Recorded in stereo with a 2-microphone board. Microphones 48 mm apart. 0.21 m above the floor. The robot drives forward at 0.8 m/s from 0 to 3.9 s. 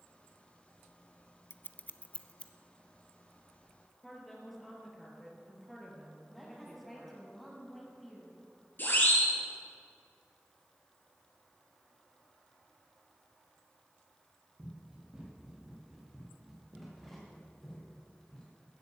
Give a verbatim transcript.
Part of them was on the carpet, and part of them was Lev has the right to a long white beard.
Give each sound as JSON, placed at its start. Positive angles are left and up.
{"t": 1.5, "sound": "scissors", "side_deg": 50, "distance_m": 0.5}
{"t": 4.0, "sound": "a woman speaking", "side_deg": 5, "distance_m": 4.0}
{"t": 6.3, "sound": "a woman speaking", "side_deg": 0, "distance_m": 5.5}
{"t": 8.8, "sound": "a siren", "side_deg": 45, "distance_m": 3.5}
{"t": 14.6, "sound": "running footsteps", "side_deg": -20, "distance_m": 5.0}